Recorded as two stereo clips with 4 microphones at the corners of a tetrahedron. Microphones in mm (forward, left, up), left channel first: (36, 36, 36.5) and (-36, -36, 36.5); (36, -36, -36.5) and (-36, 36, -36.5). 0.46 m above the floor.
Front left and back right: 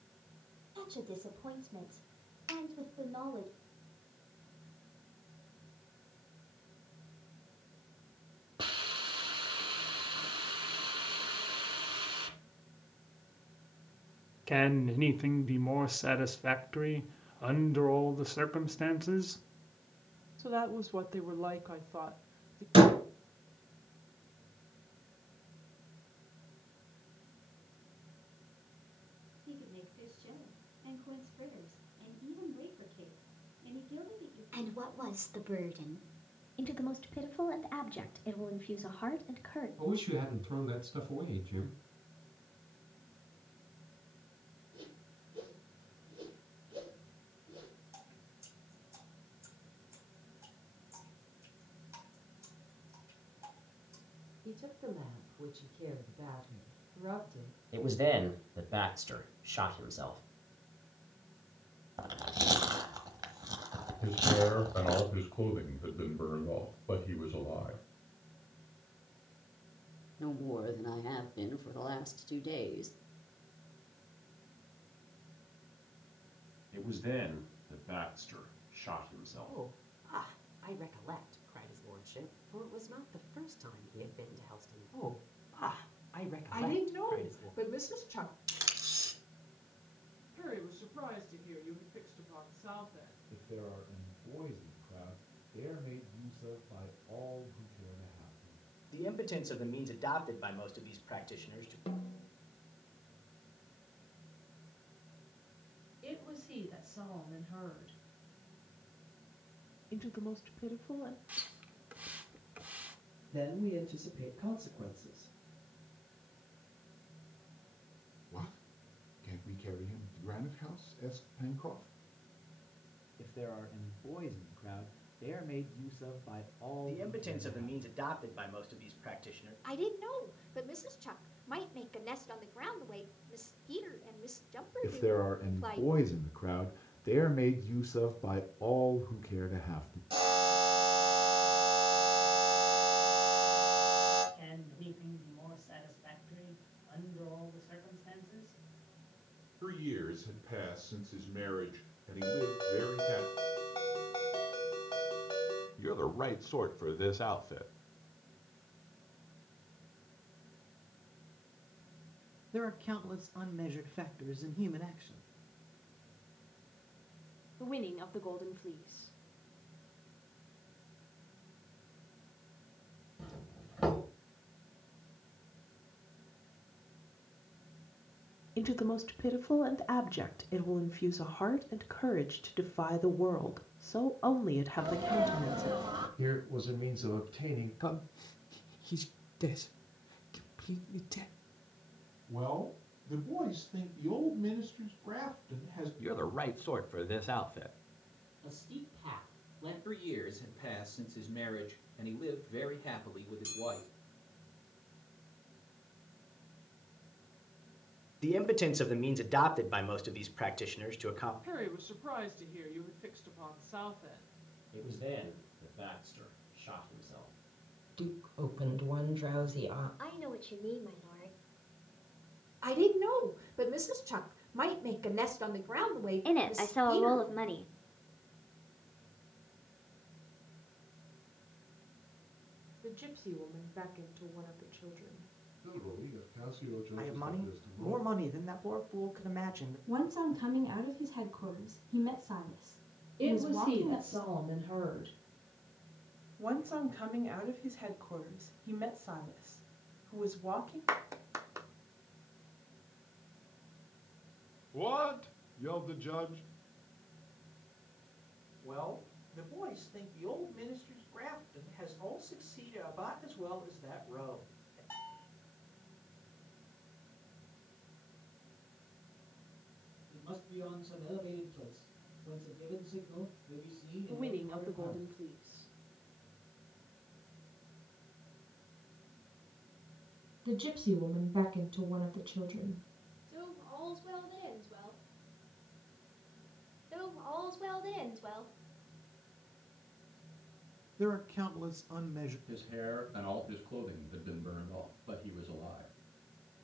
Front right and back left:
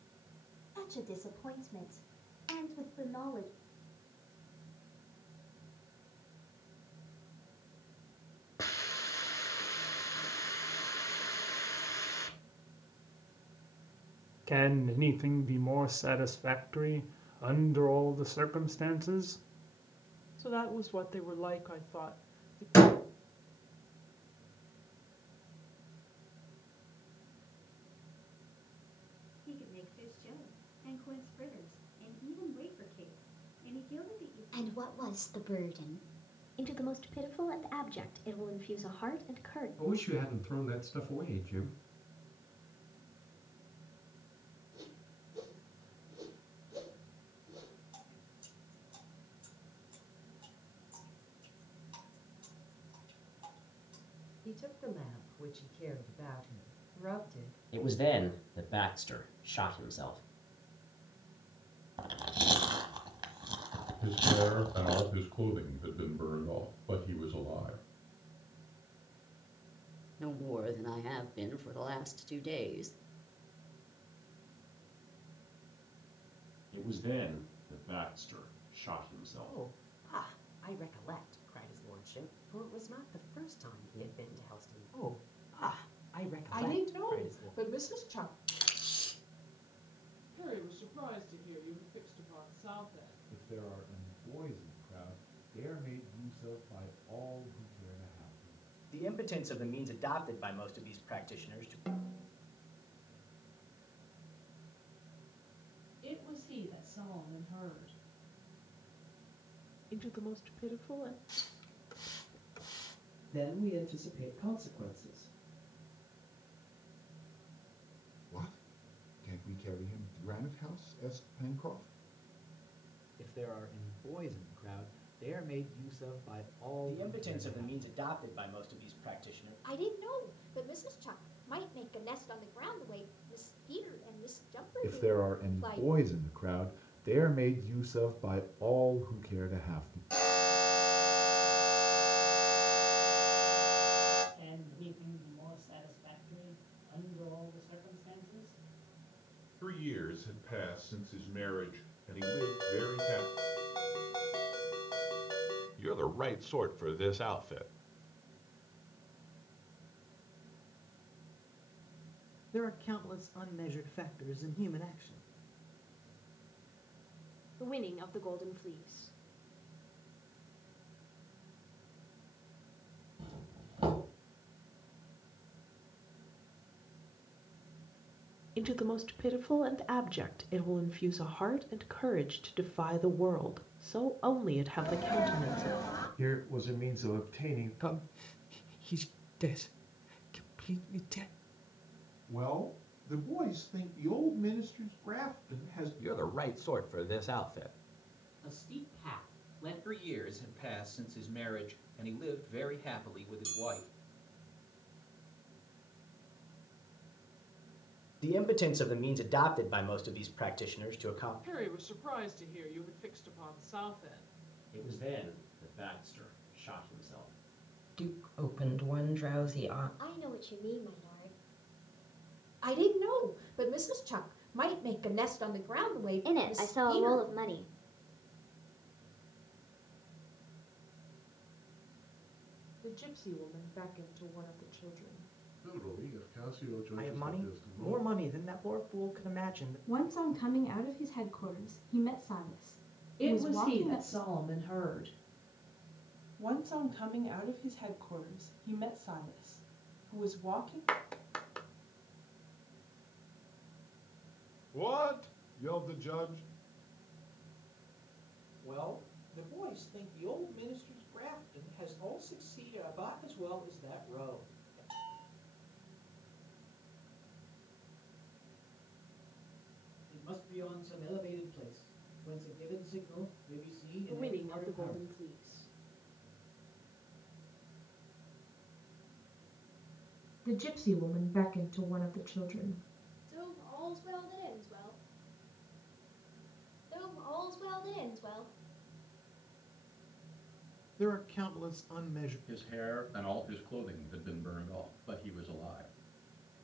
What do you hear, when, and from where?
0.8 s a woman speaking: 105° right, 2.5 m
2.5 s a finger snap: 170° left, 1.8 m
8.6 s a hiss: 100° right, 1.2 m
14.5 s a woman speaking: 135° left, 0.9 m
20.4 s a woman speaking: 90° right, 0.9 m
22.7 s a door slam: 110° right, 4.5 m
29.5 s a woman speaking: 115° right, 4 m
34.5 s a woman speaking: 75° right, 1.4 m
36.6 s a woman speaking: straight ahead, 1.2 m
39.8 s a man speaking: 105° right, 4 m
44.7 s a whoosh: 170° right, 6.5 m
47.9 s dripping: 165° left, 4 m
54.5 s a woman speaking: 125° right, 1.3 m
57.7 s a man speaking: 80° right, 1.9 m
62.0 s chewing: 175° left, 1.2 m
64.0 s a man speaking: 105° left, 2.5 m
70.2 s a woman speaking: 50° left, 1.1 m
76.7 s a man speaking: 165° left, 3.5 m
79.5 s a woman speaking: 90° right, 1.5 m
84.9 s a woman speaking: 10° right, 1.4 m
86.5 s a woman speaking: 10° right, 2.0 m
88.5 s tape being pulled: 85° right, 2 m
90.3 s a woman speaking: 170° left, 5 m
93.3 s a man speaking: 155° right, 2.5 m
98.9 s a man speaking: 10° left, 1.8 m
101.9 s a snare drum: 40° left, 1.0 m
106.0 s a woman speaking: 145° left, 2.5 m
109.9 s a woman speaking: 10° left, 0.8 m
111.3 s a splash: 65° right, 0.7 m
113.3 s a man speaking: 165° right, 3.5 m
118.3 s a man speaking: 10° right, 1.1 m
123.2 s a man speaking: 60° left, 1.1 m
126.9 s a man speaking: 150° left, 2 m
129.6 s a woman speaking: 40° right, 1.2 m
134.8 s a man speaking: 90° left, 0.9 m
140.1 s a buzzer: 120° right, 4 m
144.3 s a woman speaking: 130° left, 3.5 m
149.6 s a man speaking: 105° right, 1.6 m
152.2 s a ringtone: 5° left, 1.5 m
155.8 s a man speaking: 45° left, 0.9 m
162.5 s a man speaking: 80° right, 0.8 m
167.6 s a woman speaking: straight ahead, 0.9 m
173.2 s a doorbell: 140° left, 3 m
178.6 s a woman speaking: 70° left, 0.8 m
184.8 s a sneeze: 95° right, 2 m
186.2 s a man speaking: 160° right, 2.5 m
187.8 s a man speaking: 30° left, 1.0 m
192.3 s a man speaking: 170° right, 4.5 m
196.0 s a man speaking: 15° right, 0.9 m
198.4 s a man speaking: 120° right, 5 m
199.8 s a man speaking: 35° left, 1.6 m
203.4 s a chime: 155° left, 3.5 m
208.2 s a man speaking: 40° right, 1.3 m
211.4 s a woman speaking: 155° right, 1.3 m
214.7 s a man speaking: 145° right, 3 m
218.0 s a woman speaking: 145° right, 1.8 m
220.0 s a woman speaking: 30° right, 1.6 m
222.6 s a woman speaking: 170° left, 1.3 m
226.2 s a woman speaking: 115° left, 0.9 m
232.8 s a woman speaking: 75° right, 1.8 m
235.6 s a man speaking: 145° right, 4 m
237.0 s a man speaking: 170° right, 1.4 m
239.9 s a woman speaking: 90° right, 3 m
243.2 s a woman speaking: 130° right, 2 m
246.4 s a woman speaking: 160° left, 2 m
250.9 s a clap: 110° right, 0.8 m
254.7 s a man speaking: 15° right, 1.2 m
258.6 s a man speaking: 145° left, 5 m
264.9 s a bell: 115° left, 3.5 m
270.1 s a man speaking: 105° right, 4 m
274.1 s a woman speaking: 175° left, 0.8 m
280.4 s a woman speaking: 105° right, 5 m
283.3 s a woman speaking: 170° right, 6.5 m
286.9 s a woman speaking: 60° right, 1.8 m
291.0 s a man speaking: 110° right, 0.8 m
292.5 s a man speaking: 135° right, 5 m